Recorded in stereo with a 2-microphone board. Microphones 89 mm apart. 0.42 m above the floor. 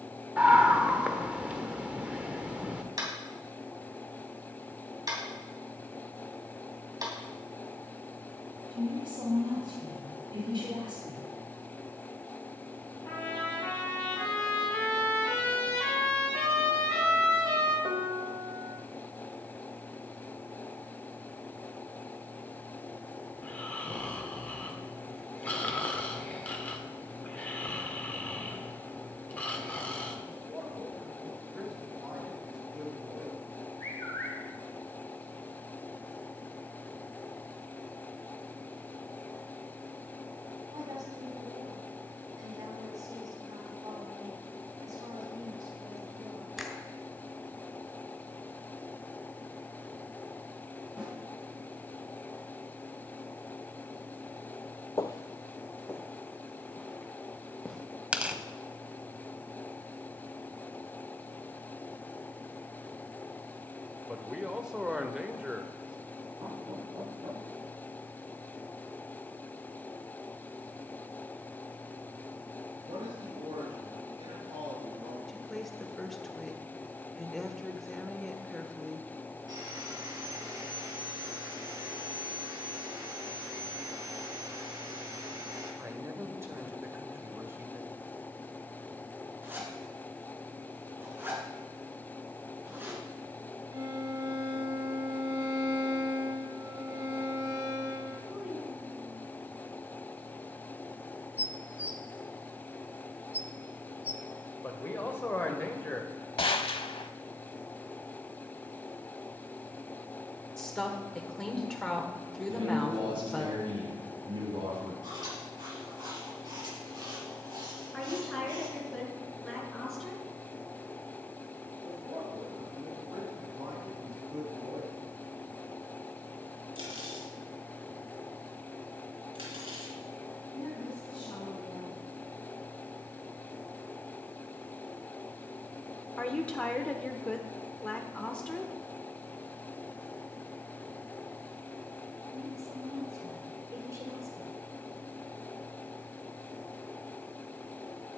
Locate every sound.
0.4 s a scream: 15° right (ahead or behind), 1.3 m
3.0 s tapping: 45° right (ahead or behind), 3 m
8.7 s a woman speaking: 60° right (ahead or behind), 2.5 m
13.1 s a trumpet: 30° left (ahead or behind), 6.5 m
17.8 s a piano: 65° right (ahead or behind), 0.9 m
23.4 s snoring: 20° left (ahead or behind), 1.1 m
30.3 s a man speaking: centre (ahead or behind), 3 m
33.8 s a bird: 50° left (ahead or behind), 4 m
40.7 s a woman speaking: 55° right (ahead or behind), 2.5 m
46.6 s a finger snap: 5° right (ahead or behind), 2 m
51.0 s a snare drum: 10° right (ahead or behind), 5.5 m
55.0 s footsteps: 45° left (ahead or behind), 0.6 m; by 57.8 s 10° left (ahead or behind), 2 m
58.1 s tearing paper: 15° right (ahead or behind), 0.8 m
64.1 s a man speaking: 10° right (ahead or behind), 1.0 m
66.4 s knocking: 55° right (ahead or behind), 4 m
72.8 s a man speaking: 70° right (ahead or behind), 6 m
75.3 s a woman speaking: centre (ahead or behind), 1.3 m
79.5 s sawing: 50° right (ahead or behind), 6.5 m
85.8 s a man speaking: 25° right (ahead or behind), 1.4 m
89.4 s a zipper: 20° right (ahead or behind), 3 m
93.7 s a violin: 45° right (ahead or behind), 3 m
98.3 s a child speaking: 10° right (ahead or behind), 3 m
101.4 s dishes clattering: 20° right (ahead or behind), 0.8 m
104.6 s a man speaking: 25° left (ahead or behind), 1.5 m
106.4 s a gunshot: 70° left (ahead or behind), 0.6 m
110.6 s a woman speaking: 10° left (ahead or behind), 1.2 m
112.5 s a man speaking: 75° right (ahead or behind), 4 m
115.0 s chewing: 50° right (ahead or behind), 5.5 m
117.9 s a woman speaking: 5° left (ahead or behind), 4.5 m
121.8 s a man speaking: 40° right (ahead or behind), 4.5 m
126.8 s cutlery clinking: 80° right, 3.5 m
130.5 s a woman speaking: 60° left (ahead or behind), 3 m
136.2 s a woman speaking: 15° left (ahead or behind), 0.9 m
142.3 s a woman speaking: 35° right (ahead or behind), 1.4 m